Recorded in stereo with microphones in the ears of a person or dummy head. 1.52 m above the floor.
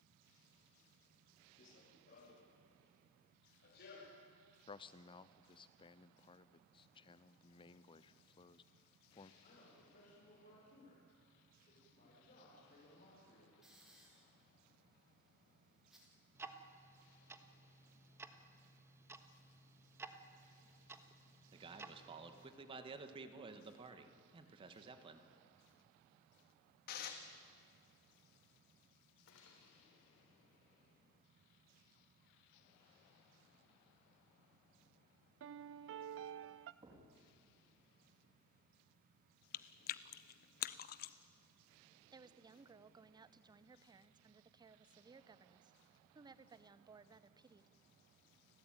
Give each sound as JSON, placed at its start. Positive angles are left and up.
{"t": 1.6, "sound": "running footsteps", "side_deg": 45, "distance_m": 3.0}
{"t": 4.7, "sound": "a man speaking", "side_deg": 30, "distance_m": 0.6}
{"t": 9.4, "sound": "a man speaking", "side_deg": 45, "distance_m": 5.5}
{"t": 13.6, "sound": "a hiss", "side_deg": 0, "distance_m": 5.5}
{"t": 16.4, "sound": "ticking", "side_deg": -15, "distance_m": 1.3}
{"t": 21.5, "sound": "a man speaking", "side_deg": -30, "distance_m": 1.7}
{"t": 26.9, "sound": "dishes clattering", "side_deg": 55, "distance_m": 1.6}
{"t": 29.3, "sound": "cutlery clinking", "side_deg": 75, "distance_m": 3.5}
{"t": 35.4, "sound": "a piano", "side_deg": -65, "distance_m": 0.6}
{"t": 36.8, "sound": "a thud", "side_deg": -25, "distance_m": 4.5}
{"t": 39.5, "sound": "chewing", "side_deg": 45, "distance_m": 0.5}
{"t": 42.1, "sound": "a woman speaking", "side_deg": -20, "distance_m": 0.7}